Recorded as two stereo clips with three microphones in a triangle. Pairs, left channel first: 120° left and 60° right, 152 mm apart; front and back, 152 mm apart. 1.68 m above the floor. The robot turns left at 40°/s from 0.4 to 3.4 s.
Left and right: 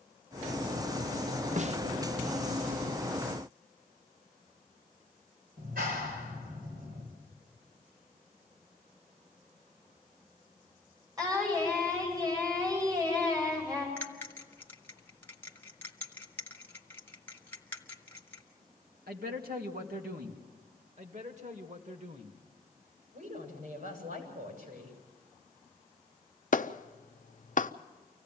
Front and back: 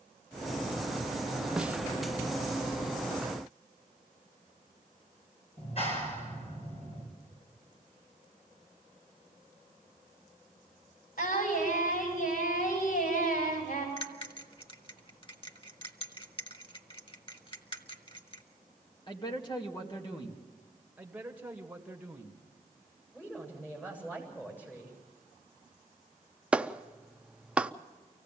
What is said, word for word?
Oh yeah, yeah, yeah. I'd better tell you what they're doing. I'd better tell you what they're doing. We don't any of us like poetry.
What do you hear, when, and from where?
1.6 s a snare drum: 95° right, 0.6 m; by 1.8 s 105° right, 0.6 m
5.6 s a clap: 45° right, 5.5 m
11.2 s singing: 5° left, 6 m
14.0 s a bell: 45° left, 1.6 m
19.1 s a man speaking: 60° right, 2 m
21.0 s a man speaking: 100° right, 2 m
23.1 s a woman speaking: 75° right, 7.5 m
26.5 s a clap: 95° left, 0.6 m